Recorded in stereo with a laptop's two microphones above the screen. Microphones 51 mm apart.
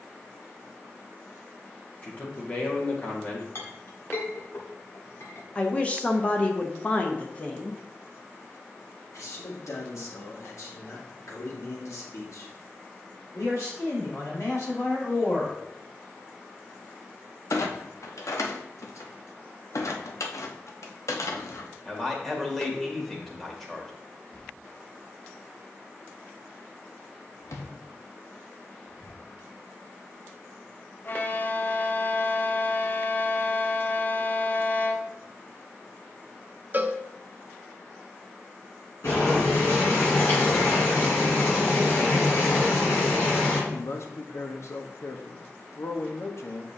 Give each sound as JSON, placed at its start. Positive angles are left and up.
{"t": 2.0, "sound": "a man speaking", "side_deg": 30, "distance_m": 1.7}
{"t": 3.5, "sound": "a clink", "side_deg": 60, "distance_m": 1.6}
{"t": 5.5, "sound": "a woman speaking", "side_deg": 25, "distance_m": 0.8}
{"t": 9.1, "sound": "a man speaking", "side_deg": 80, "distance_m": 1.8}
{"t": 13.3, "sound": "a man speaking", "side_deg": 70, "distance_m": 3.5}
{"t": 17.5, "sound": "a clunk", "side_deg": 80, "distance_m": 0.8}
{"t": 21.9, "sound": "a man speaking", "side_deg": 5, "distance_m": 2.0}
{"t": 24.3, "sound": "a thud", "side_deg": 75, "distance_m": 1.1}
{"t": 31.0, "sound": "a violin", "side_deg": 40, "distance_m": 0.6}
{"t": 36.7, "sound": "a cowbell", "side_deg": -35, "distance_m": 0.7}
{"t": 39.0, "sound": "boiling", "side_deg": 65, "distance_m": 4.0}
{"t": 43.7, "sound": "a man speaking", "side_deg": 60, "distance_m": 1.1}